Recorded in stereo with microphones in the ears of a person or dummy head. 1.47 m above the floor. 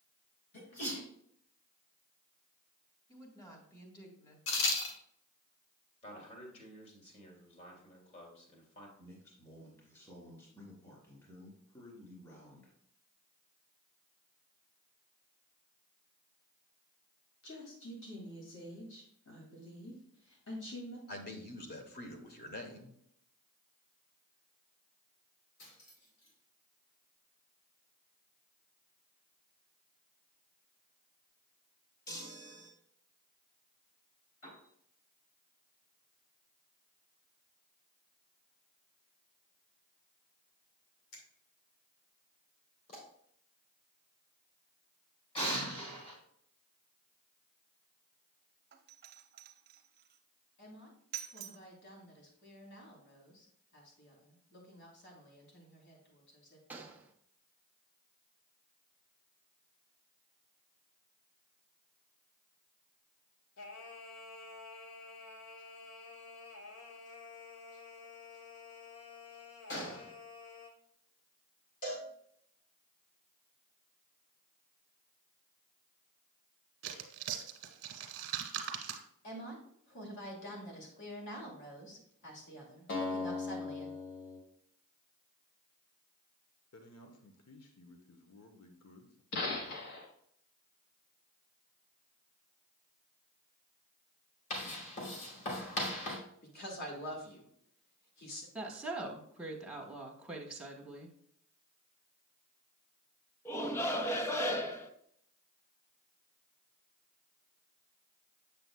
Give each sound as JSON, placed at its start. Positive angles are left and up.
{"t": 0.5, "sound": "a sneeze", "side_deg": 50, "distance_m": 4.0}
{"t": 3.1, "sound": "a woman speaking", "side_deg": 15, "distance_m": 1.8}
{"t": 4.5, "sound": "a crack", "side_deg": 70, "distance_m": 1.0}
{"t": 6.0, "sound": "a man speaking", "side_deg": 35, "distance_m": 2.5}
{"t": 9.0, "sound": "a man speaking", "side_deg": 20, "distance_m": 2.5}
{"t": 17.4, "sound": "a woman speaking", "side_deg": 80, "distance_m": 2.5}
{"t": 21.1, "sound": "a man speaking", "side_deg": 50, "distance_m": 1.1}
{"t": 25.6, "sound": "cutlery clinking", "side_deg": 75, "distance_m": 3.5}
{"t": 32.1, "sound": "a chime", "side_deg": 20, "distance_m": 1.1}
{"t": 34.4, "sound": "a piano", "side_deg": 45, "distance_m": 4.5}
{"t": 41.1, "sound": "a finger snap", "side_deg": 85, "distance_m": 2.0}
{"t": 42.9, "sound": "a pop", "side_deg": 55, "distance_m": 2.5}
{"t": 45.4, "sound": "an explosion", "side_deg": 35, "distance_m": 3.0}
{"t": 48.7, "sound": "a doorbell", "side_deg": -55, "distance_m": 0.6}
{"t": 50.6, "sound": "a woman speaking", "side_deg": 65, "distance_m": 3.5}
{"t": 56.7, "sound": "a gunshot", "side_deg": -15, "distance_m": 0.7}
{"t": 63.6, "sound": "singing", "side_deg": 85, "distance_m": 1.0}
{"t": 69.7, "sound": "a gunshot", "side_deg": 75, "distance_m": 3.0}
{"t": 71.8, "sound": "a cowbell", "side_deg": 45, "distance_m": 3.5}
{"t": 76.8, "sound": "tearing paper", "side_deg": -70, "distance_m": 1.2}
{"t": 79.2, "sound": "a woman speaking", "side_deg": 75, "distance_m": 3.0}
{"t": 82.9, "sound": "a guitar", "side_deg": 55, "distance_m": 2.5}
{"t": 86.7, "sound": "a man speaking", "side_deg": 75, "distance_m": 1.0}
{"t": 89.3, "sound": "a gunshot", "side_deg": 55, "distance_m": 1.0}
{"t": 94.5, "sound": "writing", "side_deg": 45, "distance_m": 1.5}
{"t": 96.4, "sound": "a woman speaking", "side_deg": 60, "distance_m": 1.8}
{"t": 98.5, "sound": "a woman speaking", "side_deg": -5, "distance_m": 1.3}
{"t": 103.5, "sound": "a shout", "side_deg": 15, "distance_m": 0.8}